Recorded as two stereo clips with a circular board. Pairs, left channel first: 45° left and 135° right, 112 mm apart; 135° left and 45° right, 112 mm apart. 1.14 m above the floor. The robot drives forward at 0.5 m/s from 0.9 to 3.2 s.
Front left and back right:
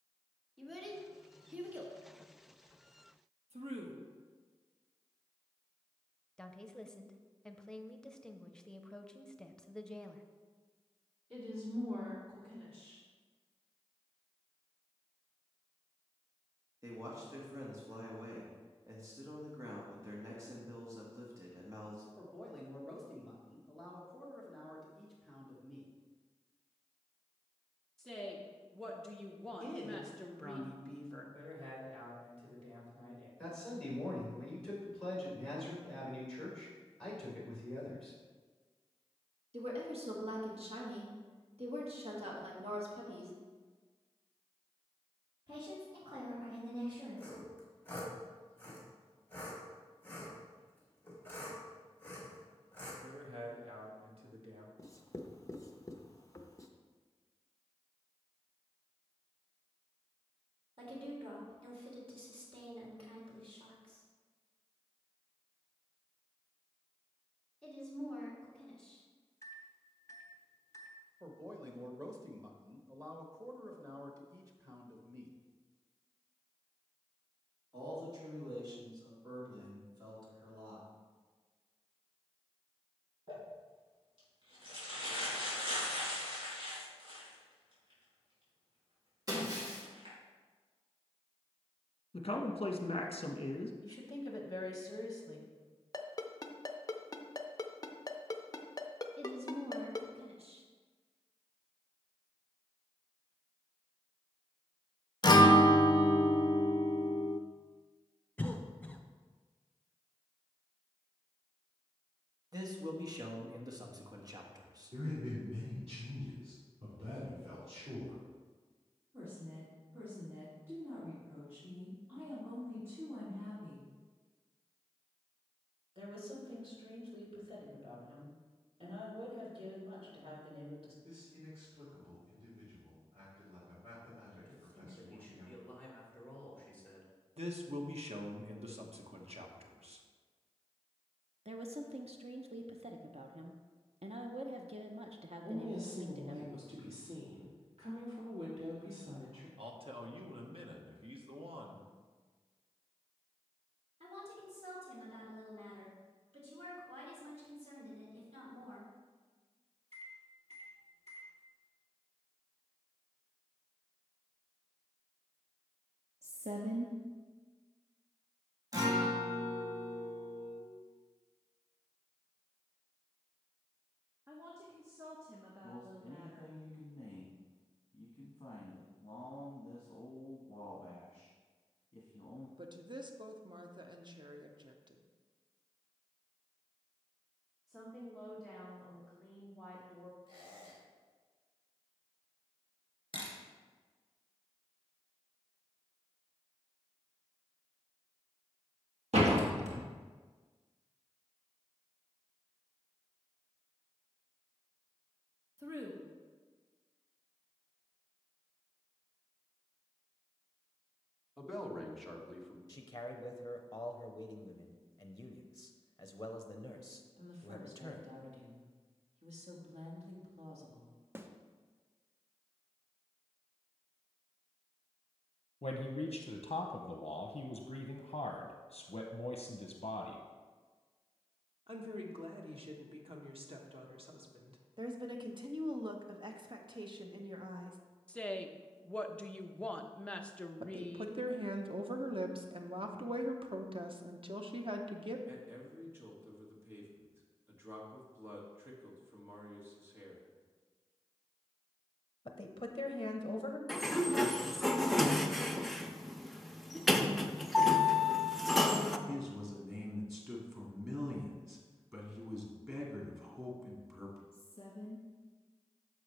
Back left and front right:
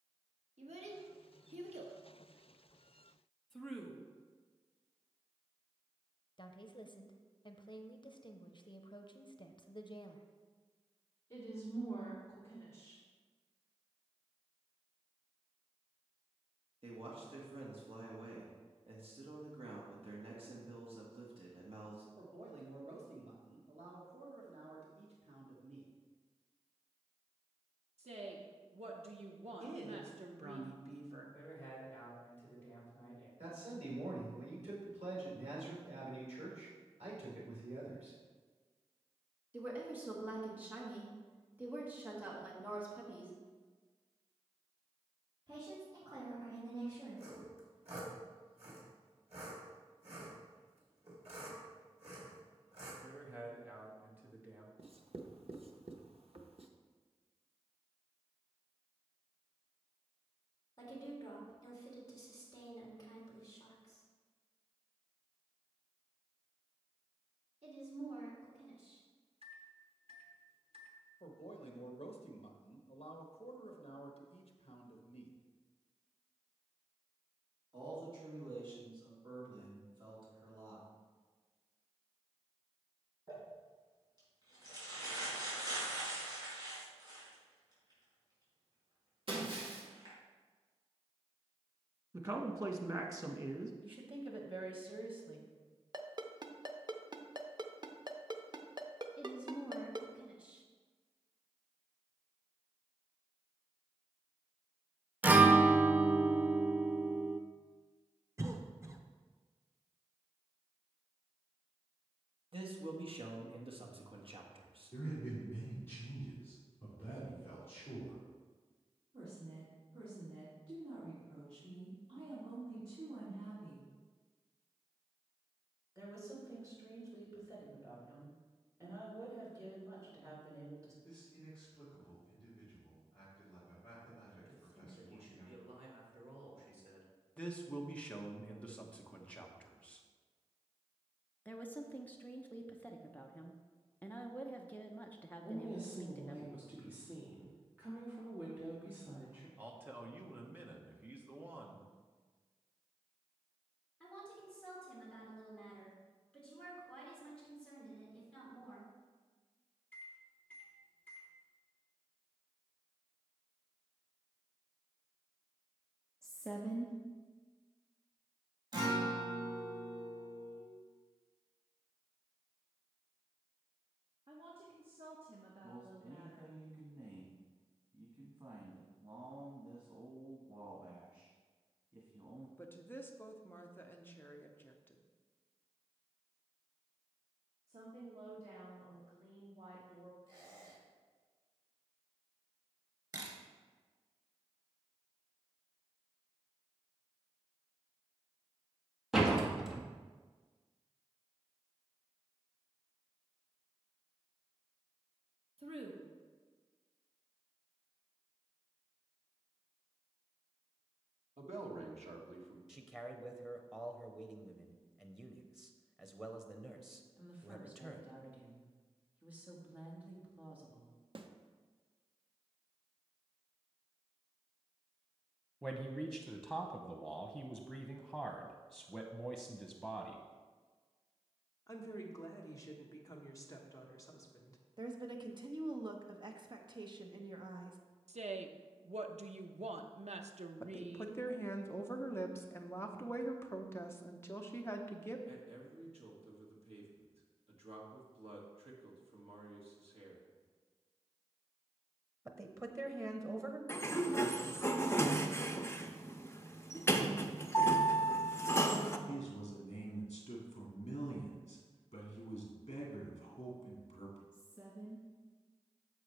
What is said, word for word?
You ready? Here we go. Through. Dantes listened and plainly distinguished the approaching steps of the jailer. It is more coquettish. They watched their friends fly away and stood on the ground with their necks and bills uplifted and mouths. For boiling or roasting mutton, allow a quarter of an hour to each pound of meat. Say, what do you want, In Master Brownie Beaver? Let her have it out into the damp night. That Sunday morning, when you took the pledge at Nazareth Avenue Church, I took it with the others. They were ever so black and shiny. They weren't shut up like Nora's puppies. Patience and Clever are in the next room. Let her have it out into the damp. Like a dewdrop, ill-fitted to sustain unkindly shocks. It is more coquettish. For boiling or roasting mutton, allow a quarter of an hour to each pound of meat. All the tribulations of Birdland fell to her lot. The commonplace maxim is, you should think of it very seriously. It is more coquettish. This will be shown in the subsequent chapters. There had been many changes. Of that he felt sure. Percinet, Percinet, do not reproach me. I am only too unhappy. There was something strangely pathetic about him, and I would have given much to have been able to... This inexplicable individual acted like a mathematics I professor. That he should be alive after all, she said. This will be shown in the subsequent chapters. There was something strangely pathetic about him, and I would have given much to have been able to speak to him. Only a single light was to be seen, coming from a window beside you. I'll tell you in a minute if he's the one. I want to consult him about a little matter, but you are quite as much concerned in it, if not more. Seven. I want to consult him about Most a little matter. Anything you can name, you can find it along this old Wabash. If you only... But to this both Martha and Cherry objected. Something low down on the clean white floor. Through. A bell rang sharply from... She carried with her all her waiting women and eunuchs, as well as the nurse, and the who had returned. Doubted him. He was so blandly plausible. When he reached the top of the wall, he was breathing hard. Sweat moistened his body. I'm very glad he shouldn't become your stepdaughter's husband. There's been a continual look of expectation in your eyes. Say, what do you want, Master Reed? They put their hands over her lips and laughed away her protests until she had to give... At every jolt over the pavement, a drop of blood trickled from Marius's hair. But they put their hands over her... His was a name that stood for millions, but he was beggared of hope and purpose. Seven.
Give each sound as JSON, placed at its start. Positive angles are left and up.
{"t": 0.6, "sound": "a child speaking", "azimuth_deg": -45, "distance_m": 1.4}
{"t": 3.5, "sound": "a woman speaking", "azimuth_deg": -140, "distance_m": 1.3}
{"t": 6.4, "sound": "a woman speaking", "azimuth_deg": 125, "distance_m": 0.6}
{"t": 11.3, "sound": "a woman speaking", "azimuth_deg": -160, "distance_m": 3.5}
{"t": 16.8, "sound": "a man speaking", "azimuth_deg": -75, "distance_m": 1.4}
{"t": 22.2, "sound": "a man speaking", "azimuth_deg": -45, "distance_m": 1.3}
{"t": 28.0, "sound": "a woman speaking", "azimuth_deg": -40, "distance_m": 0.9}
{"t": 29.6, "sound": "a woman speaking", "azimuth_deg": -40, "distance_m": 1.7}
{"t": 31.3, "sound": "a man speaking", "azimuth_deg": -155, "distance_m": 3.5}
{"t": 33.4, "sound": "a man speaking", "azimuth_deg": -40, "distance_m": 3.5}
{"t": 39.5, "sound": "a woman speaking", "azimuth_deg": -120, "distance_m": 1.6}
{"t": 45.5, "sound": "a woman speaking", "azimuth_deg": -85, "distance_m": 4.0}
{"t": 47.2, "sound": "sawing", "azimuth_deg": -30, "distance_m": 2.5}
{"t": 53.0, "sound": "a man speaking", "azimuth_deg": -115, "distance_m": 1.8}
{"t": 54.8, "sound": "writing", "azimuth_deg": -15, "distance_m": 0.8}
{"t": 60.8, "sound": "a woman speaking", "azimuth_deg": -170, "distance_m": 2.5}
{"t": 67.6, "sound": "a woman speaking", "azimuth_deg": -40, "distance_m": 3.0}
{"t": 69.4, "sound": "a microwave", "azimuth_deg": -15, "distance_m": 1.0}
{"t": 71.2, "sound": "a man speaking", "azimuth_deg": 165, "distance_m": 1.1}
{"t": 77.7, "sound": "a man speaking", "azimuth_deg": -85, "distance_m": 3.0}
{"t": 83.3, "sound": "crumpling", "azimuth_deg": -95, "distance_m": 4.0}
{"t": 89.3, "sound": "breaking glass", "azimuth_deg": -80, "distance_m": 2.5}
{"t": 92.1, "sound": "a man speaking", "azimuth_deg": 10, "distance_m": 1.1}
{"t": 93.8, "sound": "a woman speaking", "azimuth_deg": -10, "distance_m": 1.6}
{"t": 95.9, "sound": "a ringtone", "azimuth_deg": -5, "distance_m": 0.6}
{"t": 99.2, "sound": "a woman speaking", "azimuth_deg": -125, "distance_m": 1.6}
{"t": 105.2, "sound": "a guitar", "azimuth_deg": 25, "distance_m": 0.5}
{"t": 108.4, "sound": "a cough", "azimuth_deg": -20, "distance_m": 0.8}
{"t": 112.5, "sound": "a man speaking", "azimuth_deg": -80, "distance_m": 1.4}
{"t": 114.9, "sound": "a man speaking", "azimuth_deg": -155, "distance_m": 4.0}
{"t": 119.1, "sound": "a woman speaking", "azimuth_deg": -70, "distance_m": 2.5}
{"t": 126.0, "sound": "a woman speaking", "azimuth_deg": -105, "distance_m": 3.5}
{"t": 131.0, "sound": "a man speaking", "azimuth_deg": -145, "distance_m": 3.5}
{"t": 134.4, "sound": "a man speaking", "azimuth_deg": -30, "distance_m": 2.5}
{"t": 137.4, "sound": "a man speaking", "azimuth_deg": -145, "distance_m": 1.1}
{"t": 141.4, "sound": "a woman speaking", "azimuth_deg": -150, "distance_m": 0.6}
{"t": 145.4, "sound": "a woman speaking", "azimuth_deg": -120, "distance_m": 2.5}
{"t": 149.6, "sound": "a man speaking", "azimuth_deg": -115, "distance_m": 1.1}
{"t": 154.0, "sound": "a woman speaking", "azimuth_deg": -145, "distance_m": 4.0}
{"t": 159.9, "sound": "a microwave", "azimuth_deg": -150, "distance_m": 2.5}
{"t": 166.2, "sound": "a woman speaking", "azimuth_deg": -140, "distance_m": 0.7}
{"t": 168.7, "sound": "a guitar", "azimuth_deg": -85, "distance_m": 1.8}
{"t": 174.3, "sound": "a woman speaking", "azimuth_deg": -75, "distance_m": 1.2}
{"t": 175.6, "sound": "a man speaking", "azimuth_deg": 5, "distance_m": 1.2}
{"t": 182.6, "sound": "a woman speaking", "azimuth_deg": -160, "distance_m": 0.7}
{"t": 187.7, "sound": "a woman speaking", "azimuth_deg": -45, "distance_m": 1.6}
{"t": 190.3, "sound": "a squeak", "azimuth_deg": -90, "distance_m": 3.0}
{"t": 193.1, "sound": "a camera shutter", "azimuth_deg": 5, "distance_m": 1.6}
{"t": 199.1, "sound": "a door slam", "azimuth_deg": -130, "distance_m": 1.6}
{"t": 205.6, "sound": "a woman speaking", "azimuth_deg": -70, "distance_m": 1.0}
{"t": 211.4, "sound": "a man speaking", "azimuth_deg": -45, "distance_m": 1.3}
{"t": 212.7, "sound": "a man speaking", "azimuth_deg": 40, "distance_m": 0.7}
{"t": 217.2, "sound": "a woman speaking", "azimuth_deg": -120, "distance_m": 1.8}
{"t": 221.2, "sound": "a snare drum", "azimuth_deg": -70, "distance_m": 0.6}
{"t": 225.6, "sound": "a man speaking", "azimuth_deg": 45, "distance_m": 0.6}
{"t": 231.7, "sound": "a woman speaking", "azimuth_deg": -165, "distance_m": 1.2}
{"t": 234.8, "sound": "a woman speaking", "azimuth_deg": -90, "distance_m": 0.9}
{"t": 238.1, "sound": "a woman speaking", "azimuth_deg": -35, "distance_m": 0.6}
{"t": 240.6, "sound": "a woman speaking", "azimuth_deg": -160, "distance_m": 0.8}
{"t": 245.3, "sound": "a man speaking", "azimuth_deg": -70, "distance_m": 1.7}
{"t": 252.2, "sound": "a woman speaking", "azimuth_deg": 15, "distance_m": 0.8}
{"t": 253.7, "sound": "a sliding door", "azimuth_deg": 135, "distance_m": 0.5}
{"t": 259.1, "sound": "a man speaking", "azimuth_deg": 160, "distance_m": 1.9}
{"t": 264.3, "sound": "a woman speaking", "azimuth_deg": 10, "distance_m": 1.3}